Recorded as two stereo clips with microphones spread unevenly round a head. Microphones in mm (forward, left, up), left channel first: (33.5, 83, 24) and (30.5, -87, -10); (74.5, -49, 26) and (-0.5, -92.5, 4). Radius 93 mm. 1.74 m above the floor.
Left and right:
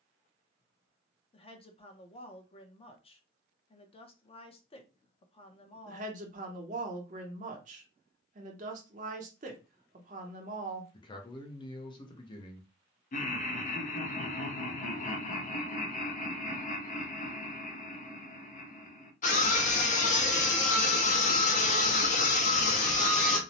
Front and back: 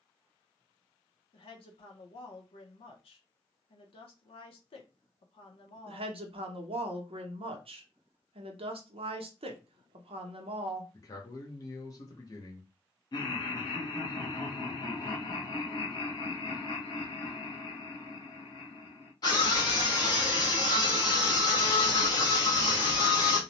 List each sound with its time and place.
1.3 s a woman speaking: 30° left, 0.7 m
5.9 s a woman speaking: 145° right, 0.6 m
10.9 s a man speaking: 45° left, 0.6 m
13.1 s laughter: 65° left, 0.7 m
19.2 s a scream: 65° left, 0.8 m